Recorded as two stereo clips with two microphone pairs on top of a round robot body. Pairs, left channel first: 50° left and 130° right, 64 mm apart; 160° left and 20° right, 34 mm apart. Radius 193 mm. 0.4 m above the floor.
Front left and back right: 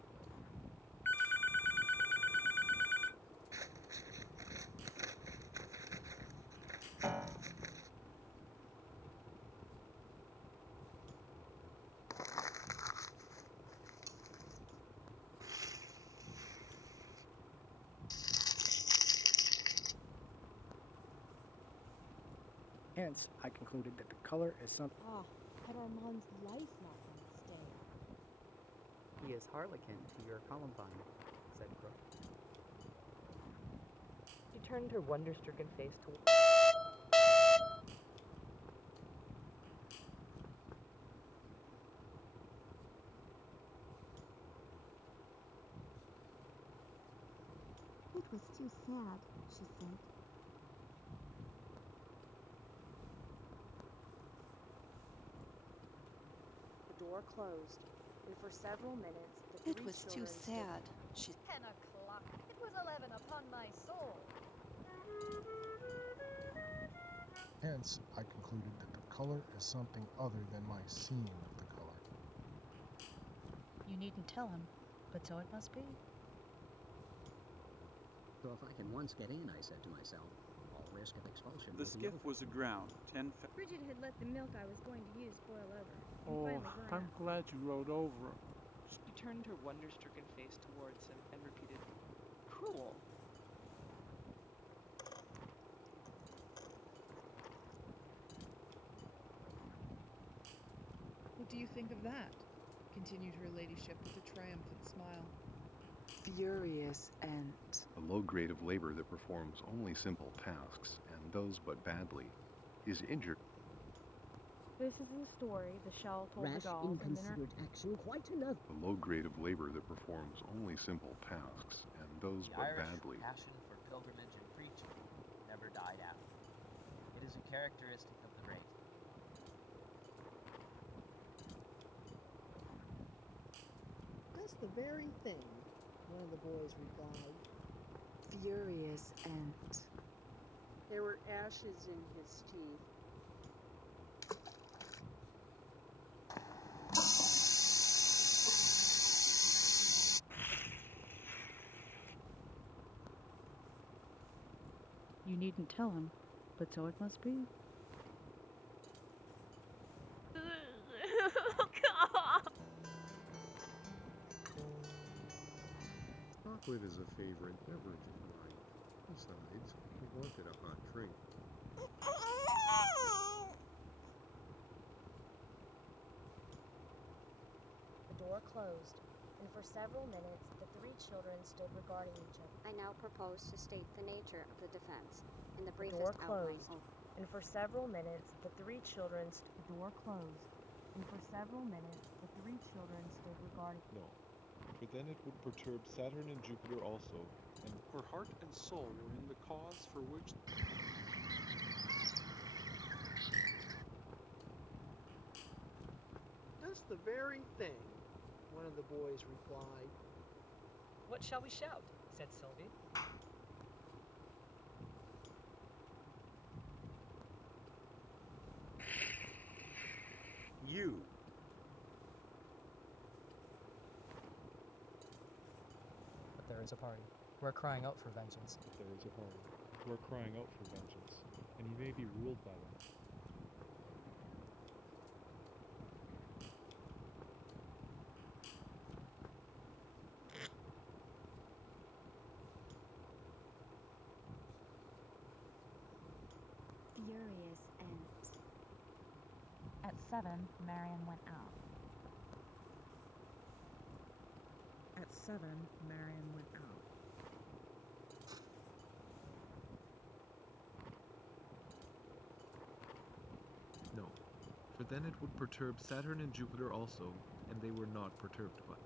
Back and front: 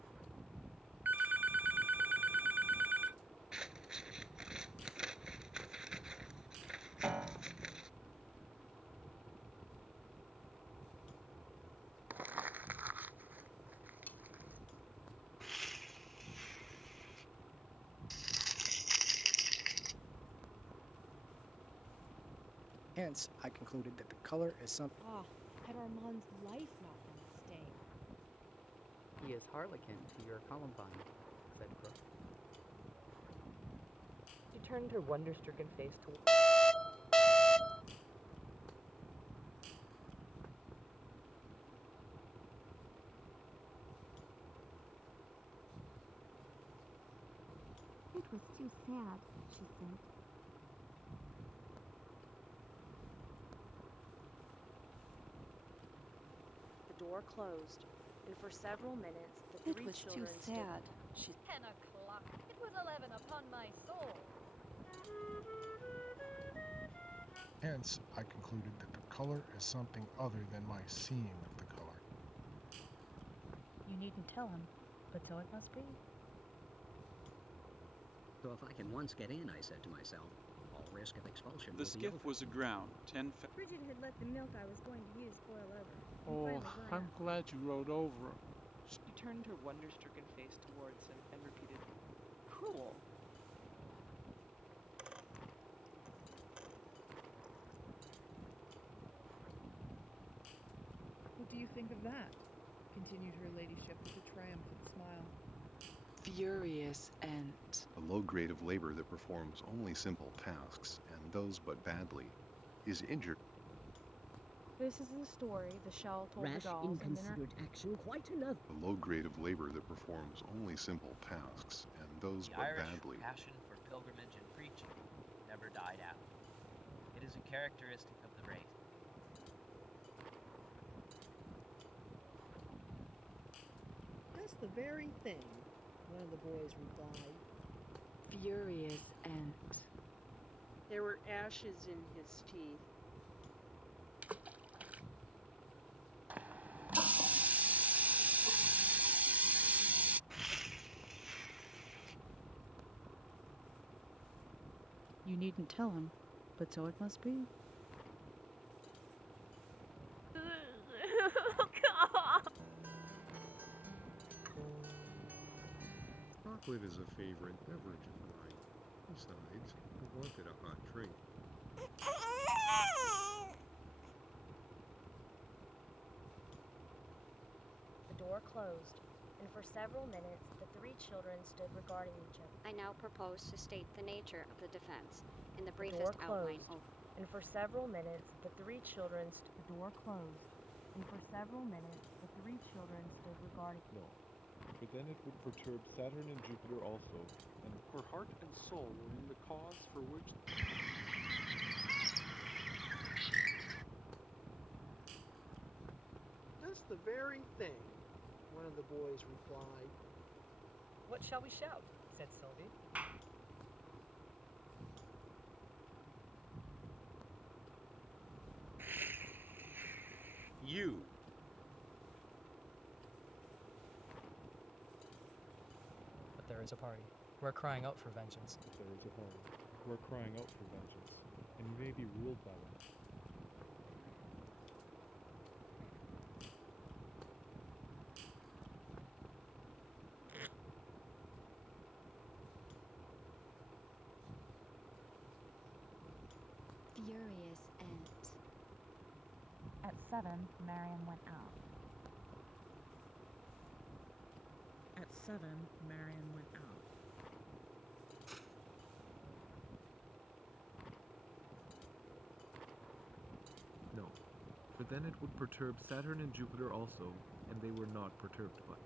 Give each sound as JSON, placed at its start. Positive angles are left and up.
{"t": 1.1, "sound": "a phone ringing", "azimuth_deg": 5}
{"t": 3.5, "sound": "scissors", "azimuth_deg": -90}
{"t": 7.0, "sound": "a piano", "azimuth_deg": -60}
{"t": 12.1, "sound": "crumpling", "azimuth_deg": 10}
{"t": 14.1, "sound": "cutlery clinking", "azimuth_deg": -165}
{"t": 15.4, "sound": "laughter", "azimuth_deg": -115}
{"t": 18.1, "sound": "crumpling", "azimuth_deg": 70}
{"t": 23.0, "sound": "a man speaking", "azimuth_deg": 60}
{"t": 25.0, "sound": "a woman speaking", "azimuth_deg": 55}
{"t": 29.2, "sound": "a man speaking", "azimuth_deg": 180}
{"t": 34.5, "sound": "a woman speaking", "azimuth_deg": -5}
{"t": 36.3, "sound": "an alarm", "azimuth_deg": 115}
{"t": 48.1, "sound": "a woman speaking", "azimuth_deg": 30}
{"t": 56.9, "sound": "a woman speaking", "azimuth_deg": -110}
{"t": 59.6, "sound": "a woman speaking", "azimuth_deg": -20}
{"t": 61.5, "sound": "a woman speaking", "azimuth_deg": 5}
{"t": 64.8, "sound": "a flute", "azimuth_deg": 105}
{"t": 67.6, "sound": "a man speaking", "azimuth_deg": -120}
{"t": 73.9, "sound": "a woman speaking", "azimuth_deg": 150}
{"t": 78.4, "sound": "a man speaking", "azimuth_deg": -125}
{"t": 81.7, "sound": "a man speaking", "azimuth_deg": -85}
{"t": 83.6, "sound": "a woman speaking", "azimuth_deg": 160}
{"t": 86.3, "sound": "a man speaking", "azimuth_deg": -150}
{"t": 89.1, "sound": "a woman speaking", "azimuth_deg": -5}
{"t": 94.7, "sound": "a dropped coin", "azimuth_deg": 40}
{"t": 101.4, "sound": "a woman speaking", "azimuth_deg": 130}
{"t": 106.2, "sound": "a woman speaking", "azimuth_deg": 80}
{"t": 108.0, "sound": "a man speaking", "azimuth_deg": 70}
{"t": 114.8, "sound": "a woman speaking", "azimuth_deg": 30}
{"t": 116.4, "sound": "a man speaking", "azimuth_deg": 75}
{"t": 118.7, "sound": "a man speaking", "azimuth_deg": 75}
{"t": 122.4, "sound": "a man speaking", "azimuth_deg": 55}
{"t": 134.3, "sound": "a woman speaking", "azimuth_deg": 45}
{"t": 138.2, "sound": "a woman speaking", "azimuth_deg": -170}
{"t": 140.9, "sound": "a woman speaking", "azimuth_deg": -135}
{"t": 144.2, "sound": "a splash", "azimuth_deg": 25}
{"t": 146.3, "sound": "a running tap", "azimuth_deg": 20}
{"t": 150.3, "sound": "laughter", "azimuth_deg": 55}
{"t": 155.2, "sound": "a woman speaking", "azimuth_deg": 35}
{"t": 160.3, "sound": "crying", "azimuth_deg": -45}
{"t": 162.6, "sound": "a guitar", "azimuth_deg": -50}
{"t": 166.4, "sound": "a man speaking", "azimuth_deg": 75}
{"t": 171.8, "sound": "a baby crying", "azimuth_deg": 65}
{"t": 178.1, "sound": "a woman speaking", "azimuth_deg": -145}
{"t": 182.6, "sound": "a woman speaking", "azimuth_deg": -105}
{"t": 185.8, "sound": "a woman speaking", "azimuth_deg": 0}
{"t": 189.6, "sound": "a woman speaking", "azimuth_deg": -175}
{"t": 193.9, "sound": "a man speaking", "azimuth_deg": 130}
{"t": 197.9, "sound": "a man speaking", "azimuth_deg": 145}
{"t": 200.5, "sound": "a bird", "azimuth_deg": -100}
{"t": 206.6, "sound": "a woman speaking", "azimuth_deg": 115}
{"t": 211.1, "sound": "a man speaking", "azimuth_deg": -25}
{"t": 212.9, "sound": "a clap", "azimuth_deg": 30}
{"t": 218.8, "sound": "laughter", "azimuth_deg": -15}
{"t": 220.6, "sound": "a man speaking", "azimuth_deg": -90}
{"t": 226.4, "sound": "a man speaking", "azimuth_deg": 65}
{"t": 228.7, "sound": "a man speaking", "azimuth_deg": 165}
{"t": 240.3, "sound": "tape being pulled", "azimuth_deg": -45}
{"t": 246.9, "sound": "a woman speaking", "azimuth_deg": -155}
{"t": 249.8, "sound": "a woman speaking", "azimuth_deg": -25}
{"t": 255.0, "sound": "a woman speaking", "azimuth_deg": 95}
{"t": 258.3, "sound": "a gunshot", "azimuth_deg": -105}
{"t": 263.9, "sound": "a man speaking", "azimuth_deg": -30}